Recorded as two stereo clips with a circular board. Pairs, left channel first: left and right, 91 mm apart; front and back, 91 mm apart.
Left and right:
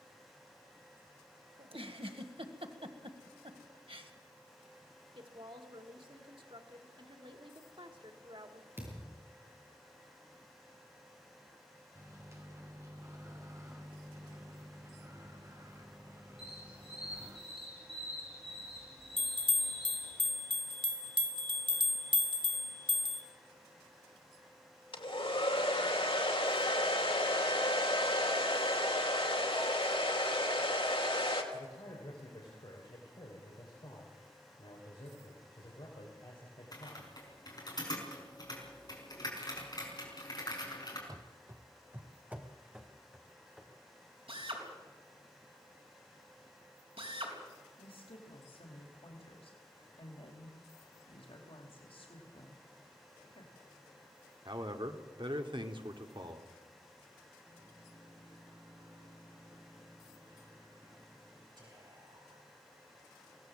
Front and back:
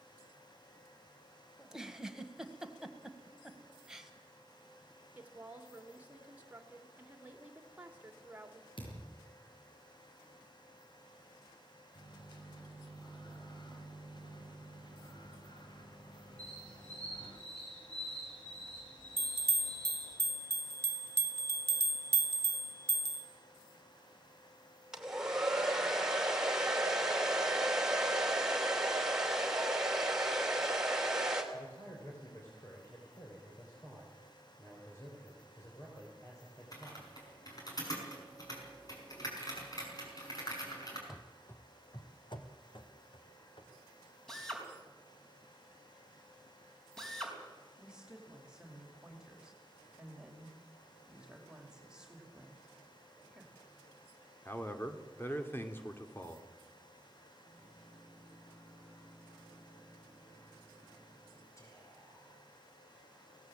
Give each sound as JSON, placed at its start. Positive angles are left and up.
{"t": 1.6, "sound": "a giggle", "azimuth_deg": -95, "distance_m": 1.6}
{"t": 5.2, "sound": "a woman speaking", "azimuth_deg": -105, "distance_m": 2.5}
{"t": 8.8, "sound": "a thud", "azimuth_deg": -25, "distance_m": 6.5}
{"t": 11.9, "sound": "a microwave", "azimuth_deg": -35, "distance_m": 3.5}
{"t": 16.4, "sound": "a squeak", "azimuth_deg": -80, "distance_m": 9.0}
{"t": 19.2, "sound": "a bell", "azimuth_deg": -120, "distance_m": 1.7}
{"t": 24.9, "sound": "a hair dryer", "azimuth_deg": 95, "distance_m": 2.5}
{"t": 31.5, "sound": "a man speaking", "azimuth_deg": 60, "distance_m": 4.0}
{"t": 36.7, "sound": "typing on a keyboard", "azimuth_deg": 45, "distance_m": 5.5}
{"t": 41.1, "sound": "running footsteps", "azimuth_deg": -95, "distance_m": 1.0}
{"t": 44.3, "sound": "a drill", "azimuth_deg": -85, "distance_m": 4.0}
{"t": 47.8, "sound": "a woman speaking", "azimuth_deg": 100, "distance_m": 2.5}
{"t": 54.5, "sound": "a man speaking", "azimuth_deg": -65, "distance_m": 2.0}
{"t": 57.5, "sound": "a microwave", "azimuth_deg": -60, "distance_m": 8.0}
{"t": 61.6, "sound": "whispering", "azimuth_deg": -55, "distance_m": 4.5}